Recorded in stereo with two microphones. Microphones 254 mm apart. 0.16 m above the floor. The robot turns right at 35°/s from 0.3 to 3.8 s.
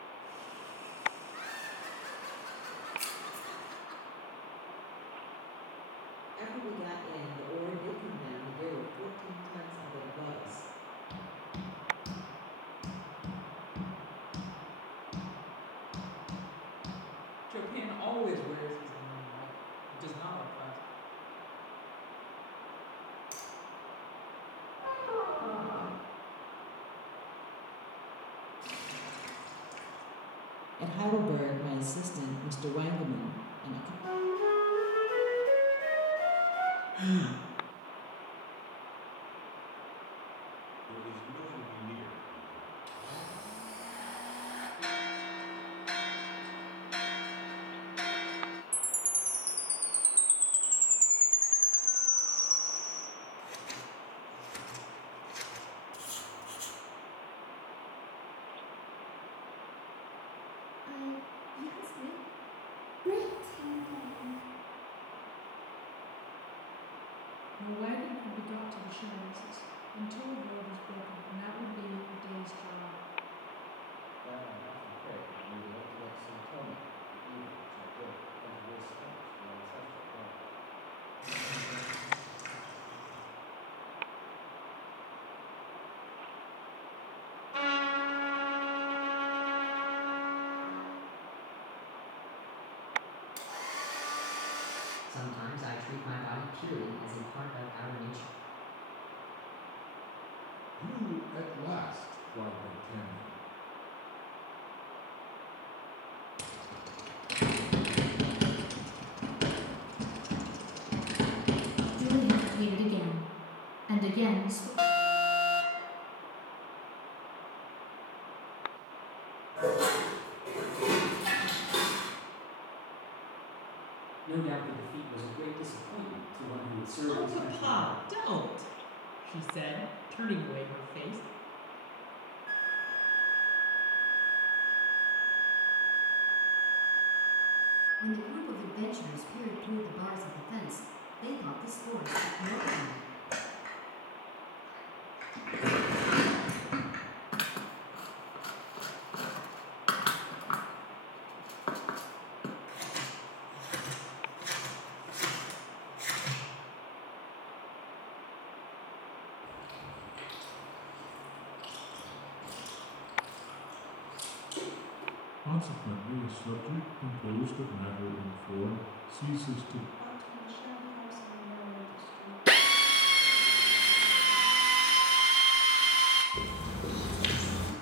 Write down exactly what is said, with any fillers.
After we got in, the ore did come down, and there were fourteen tons of it above us. Japan always wears his name, like, does not like plastic. At Heidelberg, my assistant, Mister Wangeman, and I could... There is nothing near. The wagon could be got to the shoelaces until the road was broken, and that would be a day's job. That would be great. We would have to let some Tony, even if it's good, and we'll start while it's after that. Sometimes I treat my body purely as a part of our nature. You at last, Robert Cameron. Julian repeated again, and again spoke. No doubt the defeat was a great disappointment to one who had served his country. Oh, Papa, don't, she said, turning away her face. When the group of adventurers peered through the bars of the fence, they thought this forest was broken. Consequently, a subject composed of matter and form ceases to...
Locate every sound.
1.3 s laughter: 25° left (ahead or behind), 1.5 m; by 4.0 s 20° left (ahead or behind), 1.5 m
3.0 s keys jangling: 40° right (ahead or behind), 1.0 m; by 3.5 s 35° right (ahead or behind), 1.0 m
6.4 s a woman speaking: 50° right (ahead or behind), 2.5 m
11.1 s tapping: 20° left (ahead or behind), 1.7 m
17.5 s a woman speaking: 20° left (ahead or behind), 1.4 m
23.3 s a finger snap: 5° right (ahead or behind), 2 m
24.8 s a squeak: 85° right, 3 m
28.6 s a running tap: 30° right (ahead or behind), 1.1 m
30.8 s a woman speaking: 25° right (ahead or behind), 1.1 m
34.0 s a flute: 60° right (ahead or behind), 2 m
36.9 s a gasp: 35° right (ahead or behind), 1.4 m
40.9 s a man speaking: 25° left (ahead or behind), 1.3 m
42.9 s a blender: 40° right (ahead or behind), 2 m
44.8 s a bell: 5° left (ahead or behind), 0.5 m
48.7 s a chime: 5° left (ahead or behind), 0.7 m
53.4 s scissors: 45° left (ahead or behind), 1.1 m
55.9 s writing: 30° left (ahead or behind), 1.0 m
60.9 s a woman speaking: 25° right (ahead or behind), 2 m
63.0 s a child speaking: 40° right (ahead or behind), 1.7 m
67.6 s a woman speaking: 40° right (ahead or behind), 1.9 m
74.2 s a man speaking: 45° right (ahead or behind), 4.5 m
81.2 s a running tap: 30° right (ahead or behind), 1.6 m
87.5 s a trumpet: 25° right (ahead or behind), 1.2 m
93.4 s a hair dryer: 65° right (ahead or behind), 1.3 m
95.1 s a man speaking: 60° right (ahead or behind), 2 m
100.8 s a man speaking: 10° right (ahead or behind), 3.5 m
106.4 s a rattle: 35° right (ahead or behind), 1.2 m
112.0 s a woman speaking: 55° right (ahead or behind), 3 m
114.8 s an alarm: 20° right (ahead or behind), 0.8 m
119.6 s dishes clattering: 25° right (ahead or behind), 3.5 m
124.3 s a man speaking: 60° right (ahead or behind), 2.5 m
127.1 s a woman speaking: 35° right (ahead or behind), 1.5 m
132.5 s a flute: 70° right (ahead or behind), 0.8 m
138.0 s a woman speaking: 45° left (ahead or behind), 1.8 m
142.1 s crumpling: 25° right (ahead or behind), 3.5 m
147.3 s scissors: 20° left (ahead or behind), 0.7 m
152.7 s scissors: 40° right (ahead or behind), 1.3 m
159.4 s chewing: 65° right (ahead or behind), 3 m
165.4 s a man speaking: 20° left (ahead or behind), 1.4 m
170.0 s a woman speaking: 50° right (ahead or behind), 2.5 m
172.5 s a drill: 60° right (ahead or behind), 1.0 m
176.3 s a bird: 25° left (ahead or behind), 1.3 m